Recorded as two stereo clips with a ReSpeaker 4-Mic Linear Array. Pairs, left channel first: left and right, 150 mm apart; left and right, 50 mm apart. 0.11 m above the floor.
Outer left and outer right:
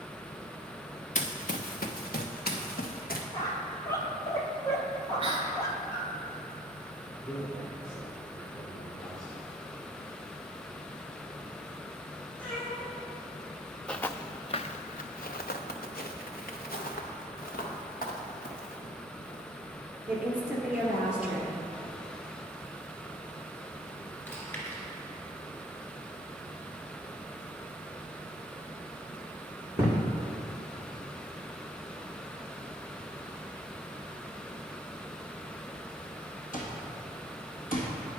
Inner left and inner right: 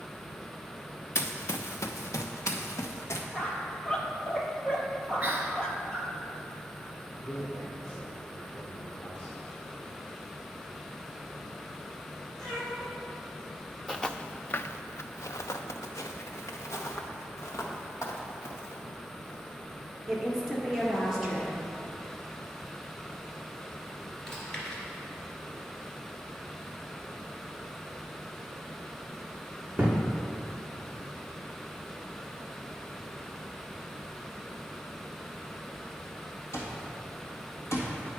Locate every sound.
1.1 s running footsteps: 60° left (ahead or behind), 0.8 m; by 3.2 s 75° left (ahead or behind), 1.7 m
3.3 s a squeak: 20° left (ahead or behind), 1.1 m
5.2 s whispering: 35° right (ahead or behind), 1.7 m
7.2 s a man speaking: 15° right (ahead or behind), 3 m
12.4 s a cat meowing: 10° left (ahead or behind), 2.5 m
13.9 s footsteps: 5° left (ahead or behind), 0.6 m; by 19.4 s 70° left (ahead or behind), 3 m
20.1 s a woman speaking: 10° right (ahead or behind), 2 m
24.3 s chewing: 10° left (ahead or behind), 2.0 m
29.8 s a thud: 15° right (ahead or behind), 1.8 m
36.5 s an alarm clock: 65° left (ahead or behind), 1.7 m